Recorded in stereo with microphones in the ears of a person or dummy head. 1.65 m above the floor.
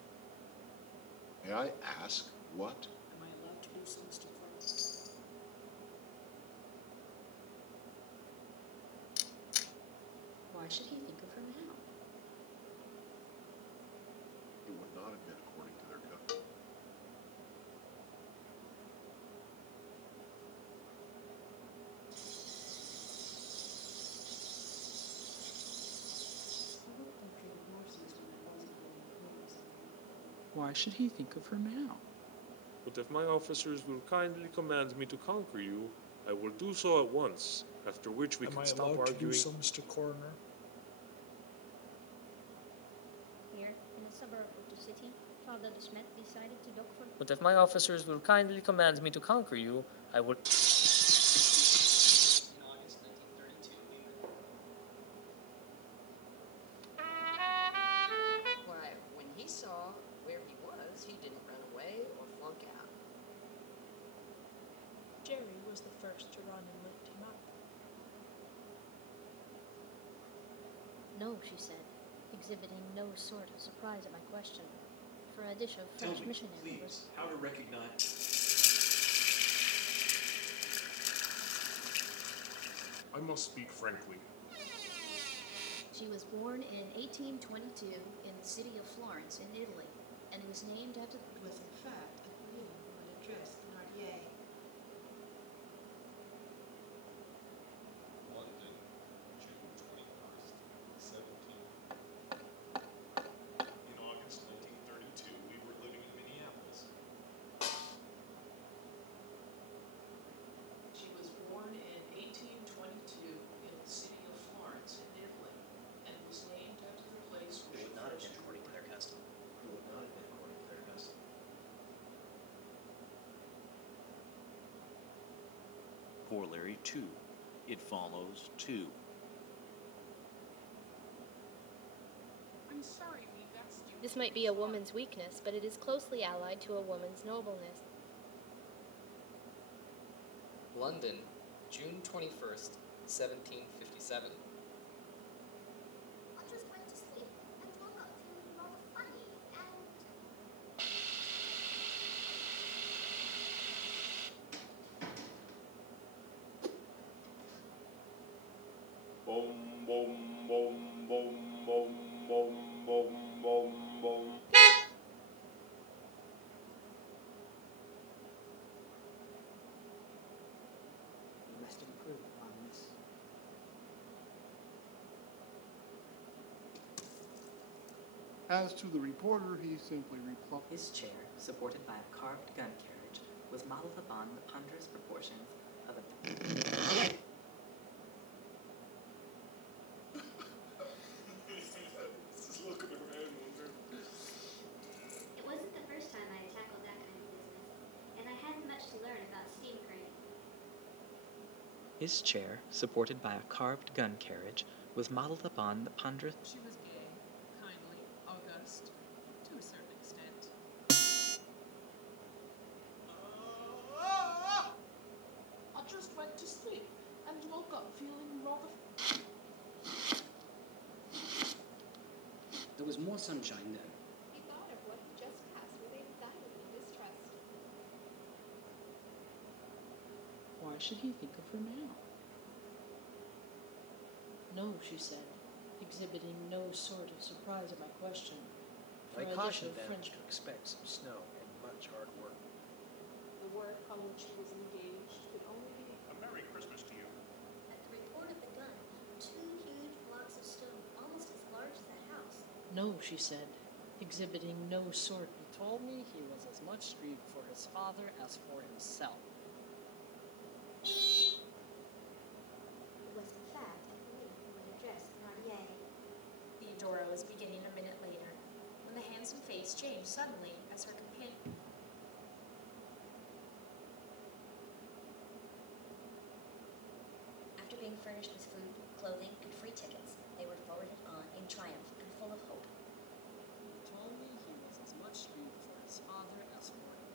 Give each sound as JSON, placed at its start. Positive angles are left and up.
{"t": 1.4, "sound": "a man speaking", "side_deg": -15, "distance_m": 2.0}
{"t": 3.1, "sound": "a man speaking", "side_deg": 50, "distance_m": 4.0}
{"t": 4.6, "sound": "a chime", "side_deg": 0, "distance_m": 2.5}
{"t": 9.2, "sound": "a camera shutter", "side_deg": 55, "distance_m": 0.9}
{"t": 10.5, "sound": "a woman speaking", "side_deg": -70, "distance_m": 3.5}
{"t": 14.7, "sound": "a man speaking", "side_deg": -15, "distance_m": 2.5}
{"t": 16.3, "sound": "a cowbell", "side_deg": 65, "distance_m": 0.6}
{"t": 22.1, "sound": "a bird", "side_deg": -55, "distance_m": 6.5}
{"t": 26.9, "sound": "a woman speaking", "side_deg": 40, "distance_m": 4.0}
{"t": 30.5, "sound": "a woman speaking", "side_deg": -65, "distance_m": 0.9}
{"t": 32.9, "sound": "a man speaking", "side_deg": -50, "distance_m": 0.7}
{"t": 38.4, "sound": "a man speaking", "side_deg": 45, "distance_m": 1.1}
{"t": 43.5, "sound": "a woman speaking", "side_deg": -45, "distance_m": 1.4}
{"t": 47.2, "sound": "a man speaking", "side_deg": 65, "distance_m": 0.6}
{"t": 50.5, "sound": "a bird", "side_deg": -60, "distance_m": 1.2}
{"t": 52.5, "sound": "a man speaking", "side_deg": -70, "distance_m": 8.0}
{"t": 54.2, "sound": "a gunshot", "side_deg": -50, "distance_m": 1.7}
{"t": 57.0, "sound": "a trumpet", "side_deg": -50, "distance_m": 2.0}
{"t": 58.6, "sound": "a woman speaking", "side_deg": 30, "distance_m": 3.0}
{"t": 65.2, "sound": "a woman speaking", "side_deg": 35, "distance_m": 2.0}
{"t": 71.1, "sound": "a woman speaking", "side_deg": -30, "distance_m": 0.9}
{"t": 76.0, "sound": "a man speaking", "side_deg": -60, "distance_m": 8.0}
{"t": 78.0, "sound": "frying", "side_deg": 70, "distance_m": 0.8}
{"t": 83.1, "sound": "a man speaking", "side_deg": 45, "distance_m": 1.2}
{"t": 84.5, "sound": "a squeak", "side_deg": -55, "distance_m": 1.9}
{"t": 85.9, "sound": "a woman speaking", "side_deg": -65, "distance_m": 2.5}
{"t": 91.3, "sound": "a woman speaking", "side_deg": -55, "distance_m": 9.0}
{"t": 98.2, "sound": "a man speaking", "side_deg": -65, "distance_m": 8.0}
{"t": 101.9, "sound": "hammering", "side_deg": -30, "distance_m": 1.8}
{"t": 103.8, "sound": "a man speaking", "side_deg": 40, "distance_m": 6.0}
{"t": 107.6, "sound": "a snare drum", "side_deg": 30, "distance_m": 3.0}
{"t": 110.9, "sound": "a woman speaking", "side_deg": -85, "distance_m": 8.0}
{"t": 117.7, "sound": "a man speaking", "side_deg": -85, "distance_m": 5.5}
{"t": 119.6, "sound": "a man speaking", "side_deg": -35, "distance_m": 6.5}
{"t": 126.3, "sound": "a man speaking", "side_deg": 30, "distance_m": 0.5}
{"t": 132.7, "sound": "a woman speaking", "side_deg": -70, "distance_m": 2.5}
{"t": 134.0, "sound": "a woman speaking", "side_deg": -25, "distance_m": 0.8}
{"t": 140.7, "sound": "a man speaking", "side_deg": 35, "distance_m": 2.5}
{"t": 146.4, "sound": "a woman speaking", "side_deg": 45, "distance_m": 5.0}
{"t": 150.8, "sound": "a hiss", "side_deg": -40, "distance_m": 1.8}
{"t": 154.5, "sound": "a rattle", "side_deg": -65, "distance_m": 3.5}
{"t": 156.6, "sound": "a whoosh", "side_deg": -70, "distance_m": 1.0}
{"t": 159.3, "sound": "singing", "side_deg": -25, "distance_m": 2.5}
{"t": 164.5, "sound": "a car horn", "side_deg": -35, "distance_m": 2.5}
{"t": 171.5, "sound": "a man speaking", "side_deg": 25, "distance_m": 2.0}
{"t": 176.8, "sound": "a crack", "side_deg": 15, "distance_m": 3.0}
{"t": 178.5, "sound": "a man speaking", "side_deg": -60, "distance_m": 0.9}
{"t": 180.7, "sound": "a man speaking", "side_deg": -70, "distance_m": 3.5}
{"t": 186.2, "sound": "a zipper", "side_deg": -35, "distance_m": 1.1}
{"t": 190.1, "sound": "laughter", "side_deg": -5, "distance_m": 8.5}
{"t": 195.4, "sound": "a woman speaking", "side_deg": -85, "distance_m": 5.0}
{"t": 202.0, "sound": "a man speaking", "side_deg": -35, "distance_m": 0.6}
{"t": 206.4, "sound": "a woman speaking", "side_deg": 50, "distance_m": 1.9}
{"t": 210.9, "sound": "a guitar", "side_deg": -65, "distance_m": 0.5}
{"t": 213.1, "sound": "a scream", "side_deg": -75, "distance_m": 6.5}
{"t": 215.7, "sound": "a woman speaking", "side_deg": -30, "distance_m": 3.5}
{"t": 219.0, "sound": "chopping", "side_deg": -20, "distance_m": 1.0}
{"t": 222.8, "sound": "a man speaking", "side_deg": -45, "distance_m": 3.0}
{"t": 224.3, "sound": "a woman speaking", "side_deg": -40, "distance_m": 4.0}
{"t": 230.6, "sound": "a woman speaking", "side_deg": -35, "distance_m": 3.0}
{"t": 234.5, "sound": "a woman speaking", "side_deg": -35, "distance_m": 3.0}
{"t": 239.1, "sound": "a man speaking", "side_deg": -15, "distance_m": 1.8}
{"t": 243.4, "sound": "a woman speaking", "side_deg": 20, "distance_m": 3.0}
{"t": 246.1, "sound": "a man speaking", "side_deg": 35, "distance_m": 5.0}
{"t": 247.7, "sound": "a woman speaking", "side_deg": -70, "distance_m": 7.5}
{"t": 252.7, "sound": "a woman speaking", "side_deg": -45, "distance_m": 1.3}
{"t": 255.4, "sound": "a man speaking", "side_deg": -55, "distance_m": 0.8}
{"t": 260.8, "sound": "a car horn", "side_deg": -60, "distance_m": 5.0}
{"t": 263.1, "sound": "a woman speaking", "side_deg": 15, "distance_m": 6.5}
{"t": 266.6, "sound": "a woman speaking", "side_deg": 40, "distance_m": 4.5}
{"t": 271.4, "sound": "a cupboard door", "side_deg": -60, "distance_m": 1.1}
{"t": 277.6, "sound": "a woman speaking", "side_deg": -5, "distance_m": 7.0}
{"t": 283.7, "sound": "a man speaking", "side_deg": 50, "distance_m": 2.5}